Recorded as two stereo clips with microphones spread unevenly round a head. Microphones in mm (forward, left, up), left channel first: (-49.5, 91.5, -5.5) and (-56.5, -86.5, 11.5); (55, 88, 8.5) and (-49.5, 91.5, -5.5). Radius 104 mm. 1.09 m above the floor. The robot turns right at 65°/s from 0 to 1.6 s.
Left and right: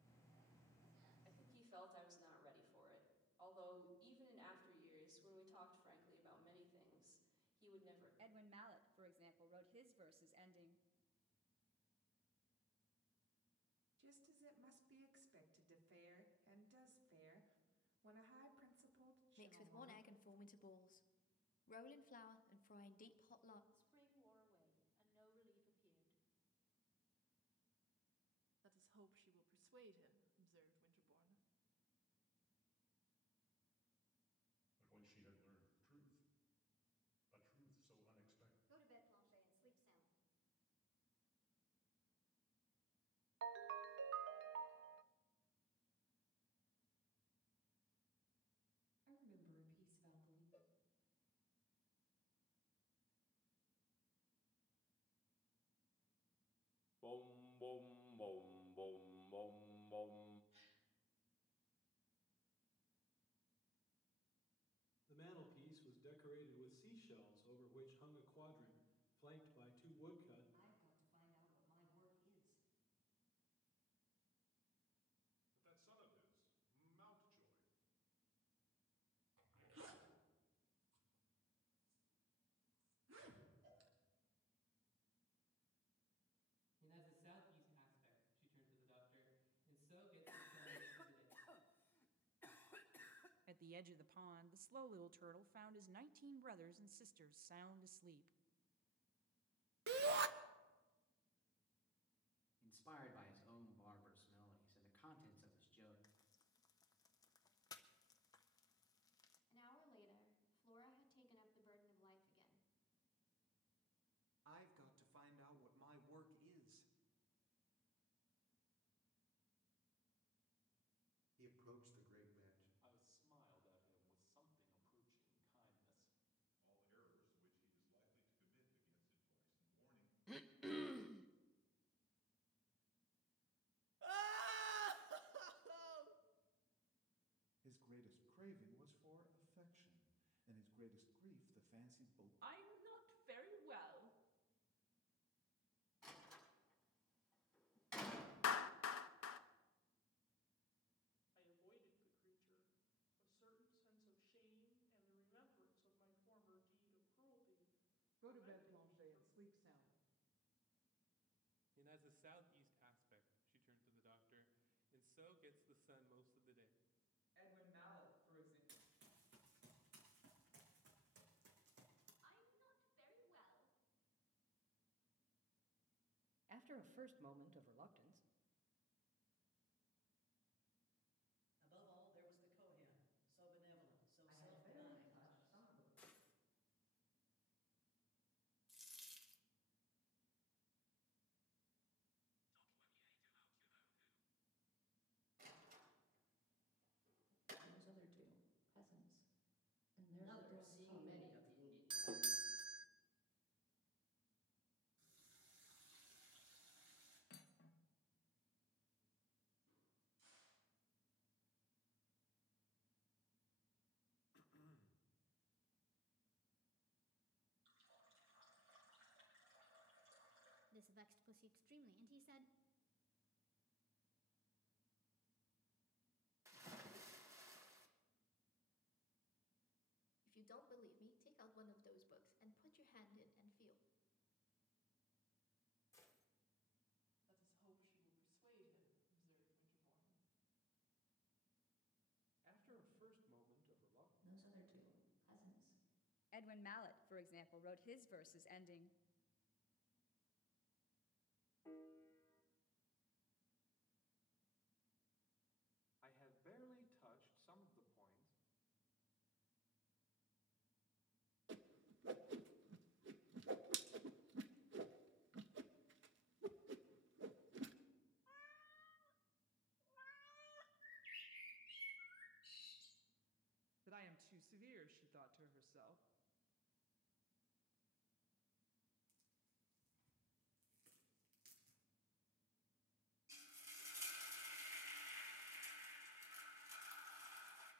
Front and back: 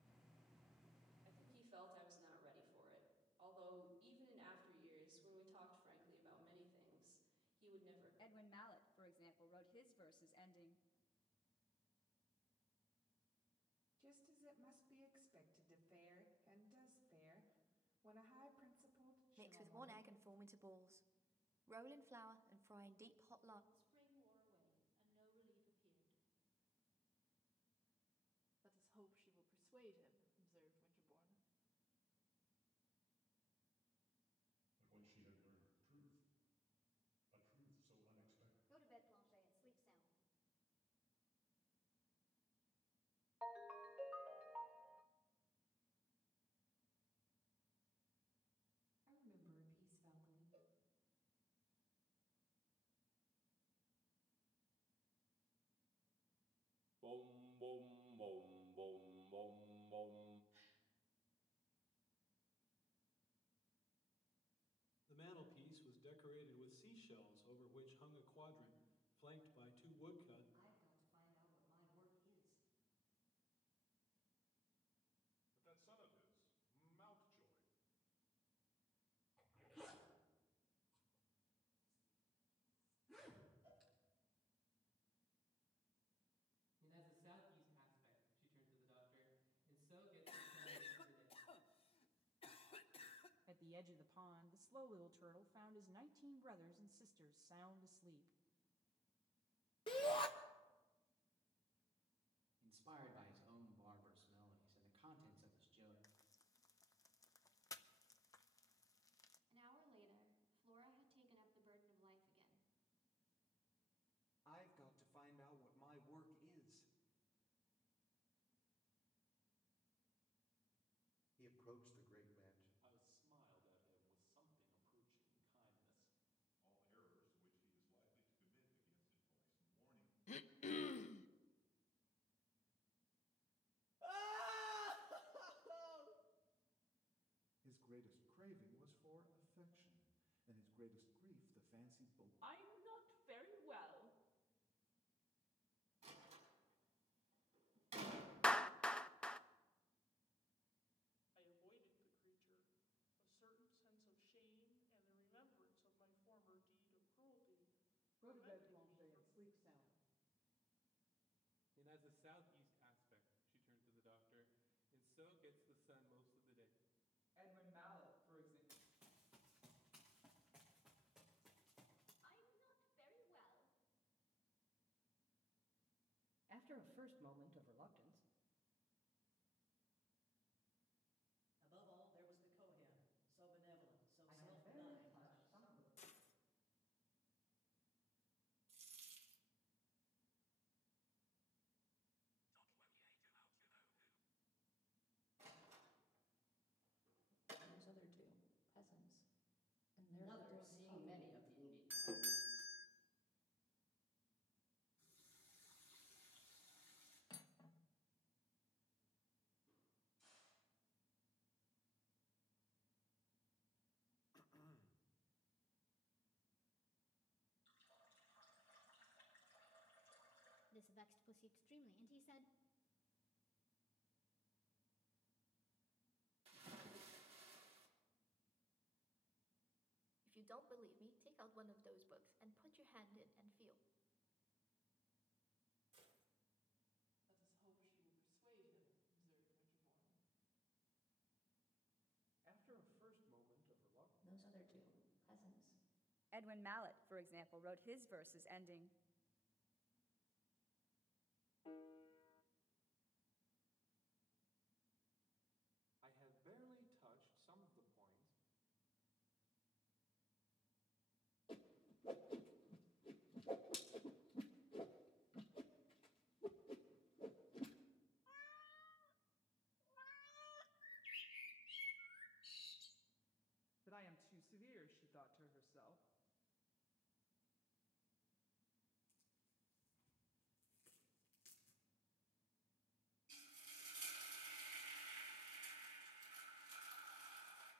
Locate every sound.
1.2 s a woman speaking: straight behind, 7 m; by 8.1 s 160° right, 7 m
8.2 s a woman speaking: 40° right, 0.8 m
14.0 s a woman speaking: 115° right, 2.5 m
19.4 s a woman speaking: 120° left, 0.9 m
23.7 s a woman speaking: 170° right, 7 m
28.6 s a woman speaking: 105° right, 1.1 m
34.8 s a man speaking: straight behind, 5.5 m
38.7 s a woman speaking: 80° right, 3 m
43.4 s a ringtone: 95° right, 0.5 m
49.1 s a woman speaking: 125° right, 6 m
50.5 s a cowbell: 170° left, 3 m
57.0 s singing: 165° left, 0.8 m
60.5 s a gasp: 150° right, 2.5 m
65.1 s a man speaking: 15° left, 2.5 m
70.5 s a man speaking: 135° right, 9 m
75.5 s a man speaking: 60° right, 3.5 m
79.4 s a zipper: 90° right, 2 m
83.6 s a cowbell: 120° right, 5 m
86.8 s a man speaking: 135° right, 9.5 m
90.3 s a cough: 15° left, 1.0 m
93.5 s a woman speaking: 130° right, 0.6 m
99.9 s a shout: 60° right, 0.7 m
102.6 s a man speaking: 165° left, 2.5 m
106.0 s frying: 45° left, 0.7 m
109.5 s a woman speaking: 155° left, 2.5 m
114.5 s a man speaking: 80° right, 1.6 m
121.4 s a man speaking: 65° right, 3.5 m
122.8 s a man speaking: 160° right, 8 m
126.6 s a man speaking: 65° right, 8 m
130.3 s throat clearing: straight ahead, 0.5 m
134.0 s crying: 110° right, 0.9 m
137.6 s a man speaking: 145° right, 1.5 m
142.4 s a woman speaking: 130° right, 1.6 m
146.0 s a door slam: 175° left, 6 m
148.4 s a clap: 80° left, 0.6 m
151.3 s a woman speaking: 15° left, 2.5 m
158.2 s a woman speaking: 110° right, 1.2 m
161.8 s a man speaking: 135° right, 1.3 m
167.3 s a woman speaking: 110° right, 9 m
168.7 s running footsteps: 105° right, 5 m; by 172.1 s 85° right, 2.5 m
172.2 s a woman speaking: 60° right, 2.5 m
176.5 s a man speaking: 140° right, 1.2 m
181.6 s a man speaking: 130° right, 7.5 m
184.3 s a man speaking: 110° right, 7.5 m
186.0 s a gunshot: 5° left, 1.0 m
188.7 s a dropped coin: 175° right, 1.2 m
192.5 s whispering: 65° left, 1.1 m
195.4 s a door slam: 130° right, 4 m
197.6 s a woman speaking: 25° right, 3.5 m
200.2 s a man speaking: 85° right, 7.5 m
201.9 s a doorbell: 140° right, 0.8 m
205.0 s a running tap: 55° right, 3.5 m
207.3 s cutlery clinking: 40° left, 0.8 m
209.7 s a crack: 85° right, 8.5 m
214.3 s throat clearing: 55° left, 1.0 m
217.7 s a running tap: 60° right, 6 m
220.7 s a woman speaking: 40° right, 0.8 m
226.4 s a splash: 170° right, 1.6 m
230.3 s a woman speaking: 110° left, 1.3 m
235.9 s a gunshot: 160° left, 2.5 m
237.3 s a woman speaking: 155° right, 8 m
242.4 s a man speaking: 135° right, 3 m
244.2 s a woman speaking: 80° right, 4 m
246.3 s a woman speaking: 115° left, 0.6 m
251.7 s a piano: 20° left, 0.5 m
256.0 s a man speaking: 170° left, 2 m
261.5 s a whoosh: 60° right, 0.5 m
268.3 s a cat meowing: 10° left, 0.5 m
270.8 s a bird: 20° left, 2.5 m
273.9 s a woman speaking: 75° right, 0.6 m
279.1 s tearing paper: 40° right, 3 m
283.3 s frying: 165° right, 4.5 m